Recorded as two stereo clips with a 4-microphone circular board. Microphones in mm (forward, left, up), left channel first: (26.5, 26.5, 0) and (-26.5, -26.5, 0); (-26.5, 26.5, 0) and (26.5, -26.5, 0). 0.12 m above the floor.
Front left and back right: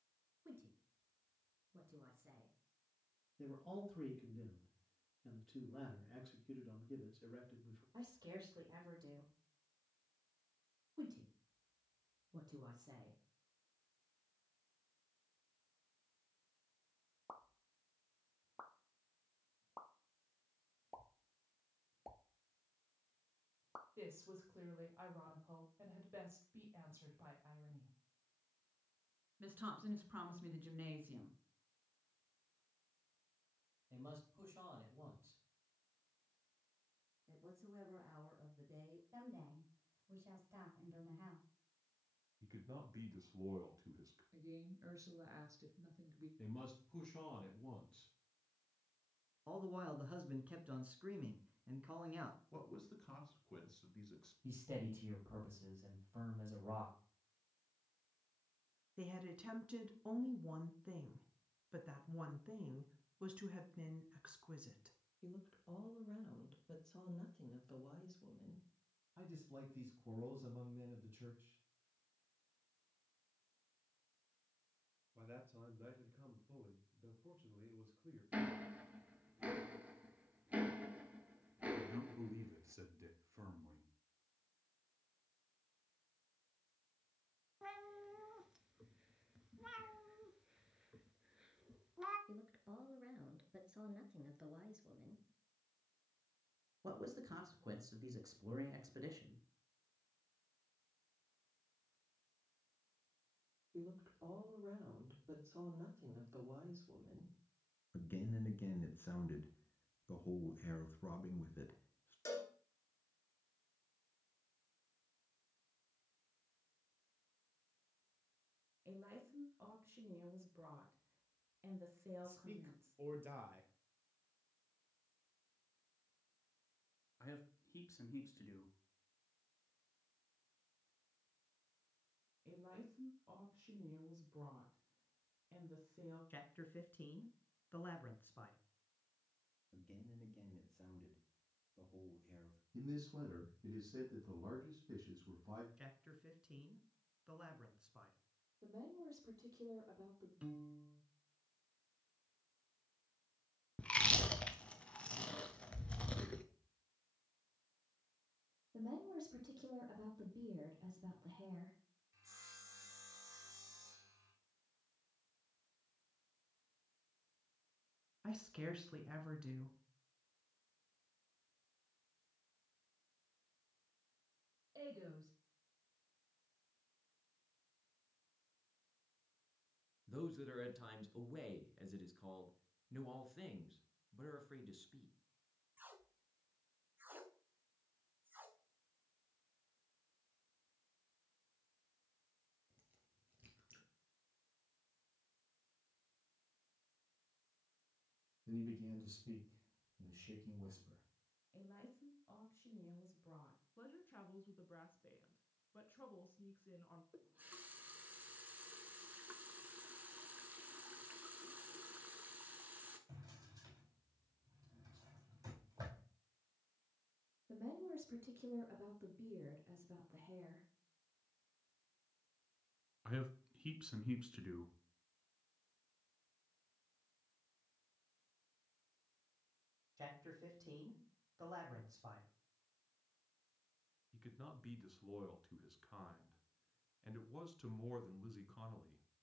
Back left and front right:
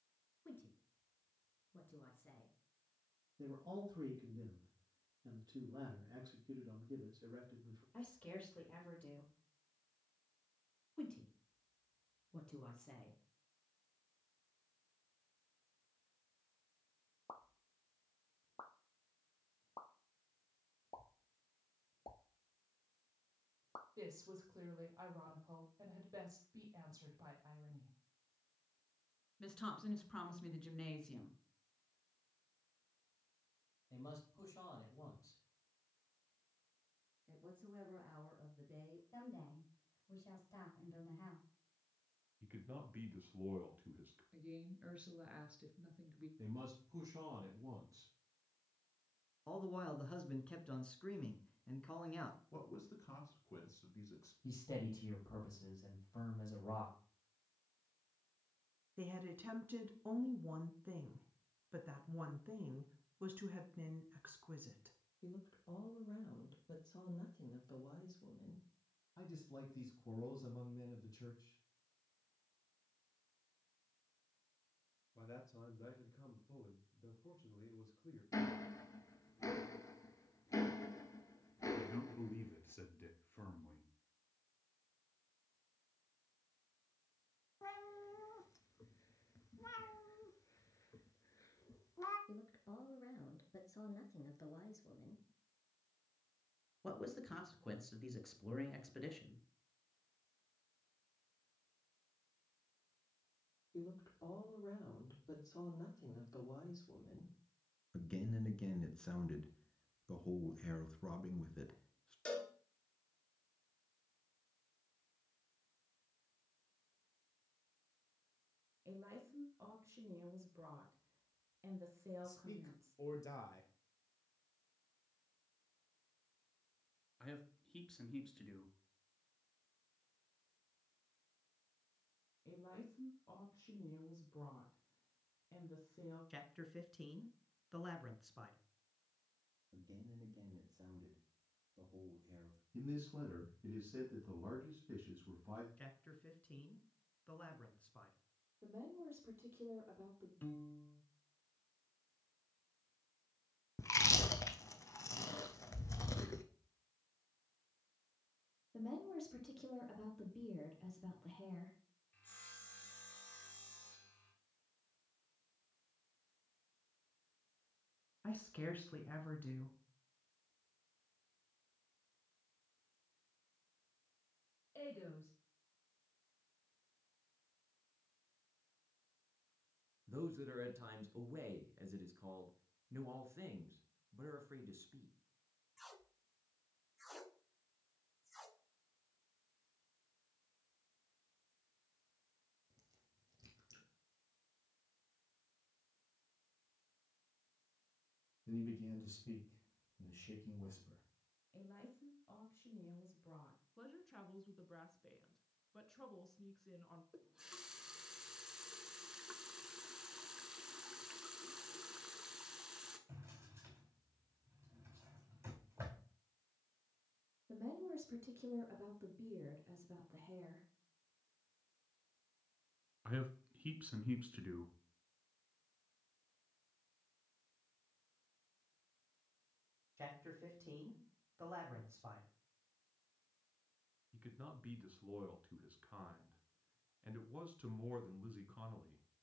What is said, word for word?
twenty. What do I say? They were all three condemned, and the two latter executed on gibbets erected before. I scarcely ever do. Twenty. What do I say? This was clearly ironical and had best be answered by irony. Miss Thompson has promised me the gymnasium. They must push on at once. At whatsoever hour of the day, someday, we shall stop and build a house. He could not be disloyal to his... Again, Ursula asked if nothing could be... They must push on at once. All the while, the husband kept on screaming and calling out. What was the consequence of these... Ex Be steady to your purposes and firm as a rock. They had attempted only one thing, but that one thing was to have been exquisite. He looked all around, but saw nothing of the wise woman. I dislike these quarrels among men of the church. By that time, night had come fully, though fortunately it was clear. I don't believe it, said Dick firmly. He looked all around, but saw nothing of the wise woman. What was the consequence of these exploring expeditions? He looked all around, but saw nothing of the wise woman. Again and again it sounded, the whole air throbbing with it. A licensed auctioneer was brought, and the sale Speak commenced. Or die. I have heaps and heaps to do. A licensed auctioneer was brought, and the sale... Chapter fifteen, The Labyrinth Spider. Again and again it sounded, the whole air... In this letter, it is said that the largest fishes were five... Chapter fifteen, The Labyrinth Spider. The men were as particular about the... The men were as particular about the beard as about the hair. I scarcely ever do. Eidos. Those that are at times away, as it is called, know all things, but are afraid to speak. Then he began to speak in a shaking whisper. A licensed auctioneer was brought. Pleasure travels with a brass band, but trouble sneaks in on... The men were as particular about the beard as about the hair. I have heaps and heaps to do. Chapter fifteen, The Labyrinth Spider. He could not be disloyal to his kind, and it was to more than Lizzie Connolly.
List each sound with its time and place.
0.5 s a woman speaking: 175° right, 2 m
3.4 s a man speaking: 40° right, 2.5 m
7.9 s a woman speaking: 155° right, 3.5 m
11.0 s a woman speaking: 150° right, 2.5 m
17.3 s a pop: 140° left, 0.8 m
24.0 s a woman speaking: 75° right, 3.5 m
29.4 s a woman speaking: 160° right, 1.7 m
33.9 s a man speaking: 170° left, 4 m
37.3 s a woman speaking: 100° right, 2.5 m
39.1 s a woman speaking: 175° left, 4.5 m
42.4 s a man speaking: 105° right, 2 m
44.3 s a woman speaking: 110° right, 2 m
46.4 s a man speaking: 30° right, 2.0 m
49.5 s a man speaking: 175° right, 1.1 m
52.5 s a man speaking: 125° left, 2.5 m
54.4 s a man speaking: 165° left, 4 m
59.0 s a woman speaking: 75° right, 1.5 m
65.2 s a woman speaking: 125° left, 2.5 m
69.2 s a man speaking: 165° left, 4 m
75.2 s a man speaking: 170° left, 3 m
78.3 s ticking: 160° left, 0.8 m
81.7 s a man speaking: 170° right, 1.8 m
87.6 s a cat meowing: 145° left, 0.9 m
92.3 s a woman speaking: 150° left, 1.8 m
96.8 s a man speaking: 140° right, 1.9 m
103.7 s a woman speaking: 175° left, 4 m
107.9 s a man speaking: 65° left, 1.2 m
112.2 s a cowbell: 70° left, 2.0 m
118.8 s a woman speaking: 85° right, 2.5 m
122.2 s a man speaking: 165° left, 2 m
127.2 s a man speaking: 55° left, 1.6 m
132.4 s a woman speaking: 165° left, 2.5 m
136.3 s a man speaking: 45° left, 1.2 m
139.7 s a man speaking: 35° right, 3 m
142.7 s a man speaking: 110° right, 4 m
145.8 s a man speaking: 165° left, 1.5 m
148.6 s a woman speaking: 100° right, 4 m
150.4 s a piano: 165° left, 0.8 m
153.8 s chewing: 115° left, 0.8 m
158.7 s a woman speaking: 140° right, 2.5 m
162.1 s sawing: 165° right, 2 m
168.2 s a woman speaking: 155° left, 1.2 m
174.8 s a woman speaking: 170° right, 3.5 m
180.1 s a man speaking: 45° right, 1.5 m
185.8 s tape being pulled: 135° right, 0.7 m
192.7 s a crack: 75° right, 1.9 m
198.5 s a man speaking: 170° right, 3.5 m
201.5 s a woman speaking: 90° left, 2.5 m
203.8 s a woman speaking: 55° left, 1.2 m
207.1 s a running tap: 115° right, 0.9 m
213.1 s a drawer: 100° right, 4 m
217.5 s a woman speaking: 85° right, 2.5 m
223.1 s a man speaking: 75° right, 1.1 m
230.0 s a man speaking: 95° right, 4 m
234.1 s a man speaking: 50° right, 1.1 m